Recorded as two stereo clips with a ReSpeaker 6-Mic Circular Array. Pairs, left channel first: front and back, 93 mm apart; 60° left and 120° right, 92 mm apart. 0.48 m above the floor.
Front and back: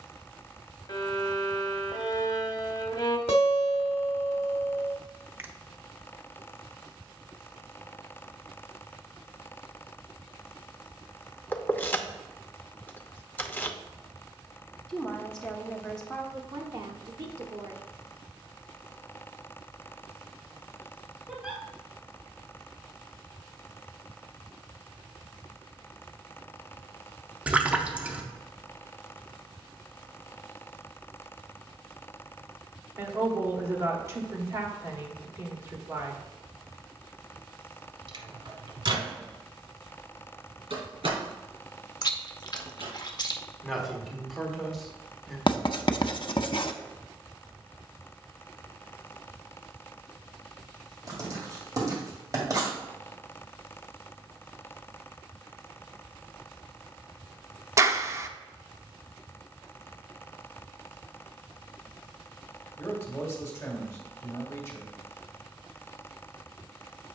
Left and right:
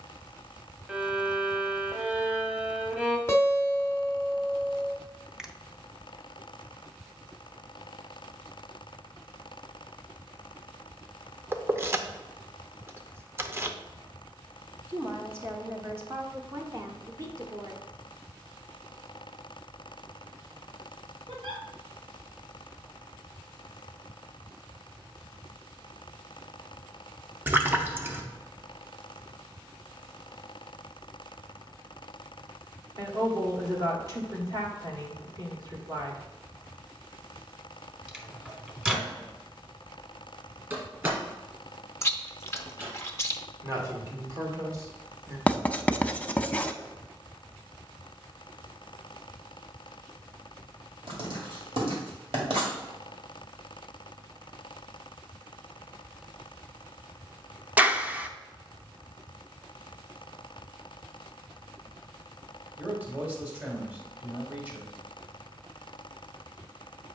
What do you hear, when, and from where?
0.9 s a violin: 45° right, 0.9 m
3.3 s a guitar: straight ahead, 0.9 m
5.4 s a finger snap: 160° left, 0.6 m
11.5 s keys jangling: 65° right, 0.6 m
14.9 s a woman speaking: 75° right, 1.2 m
16.3 s a woman speaking: 160° right, 1.0 m
21.3 s a giggle: 100° right, 1.7 m
27.5 s a splash: 135° right, 0.7 m
33.0 s a woman speaking: 140° right, 1.6 m
38.1 s a microwave: 160° left, 1.2 m
40.7 s a door slam: 175° left, 3 m
42.0 s chewing: 10° left, 0.8 m
43.6 s a man speaking: 90° right, 1.6 m
45.5 s writing: 15° right, 0.5 m
51.1 s writing: 130° right, 2.0 m
57.8 s a clap: straight behind, 0.5 m
62.8 s a man speaking: 55° right, 1.9 m